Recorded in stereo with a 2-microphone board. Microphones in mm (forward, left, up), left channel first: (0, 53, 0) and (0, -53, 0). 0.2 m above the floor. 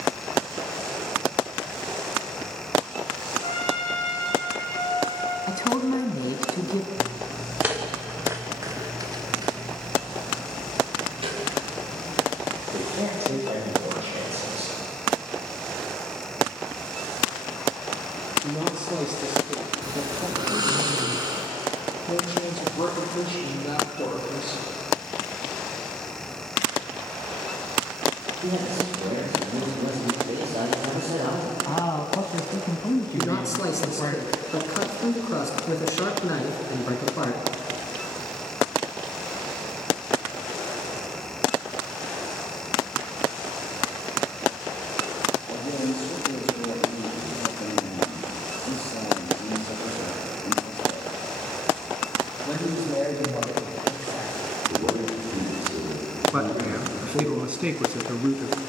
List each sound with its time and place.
3.4 s a trumpet: 40° left (ahead or behind), 6 m
5.5 s a woman speaking: 40° left (ahead or behind), 1.4 m
7.0 s footsteps: 5° right (ahead or behind), 2.5 m; by 12.6 s 65° right (ahead or behind), 4.5 m
12.7 s a man speaking: 80° right, 7 m
18.4 s a man speaking: 10° right (ahead or behind), 4 m
19.8 s snoring: 40° right (ahead or behind), 2 m
22.1 s a woman speaking: 50° left (ahead or behind), 6 m
28.4 s a man speaking: 85° right, 8.5 m
31.6 s a man speaking: 35° left (ahead or behind), 1.4 m
33.2 s a man speaking: 30° left (ahead or behind), 3 m
45.5 s a man speaking: 70° left (ahead or behind), 4.5 m
52.5 s a man speaking: 10° left (ahead or behind), 6.5 m
54.7 s a man speaking: 75° right (ahead or behind), 9 m
56.3 s a man speaking: 10° right (ahead or behind), 1.6 m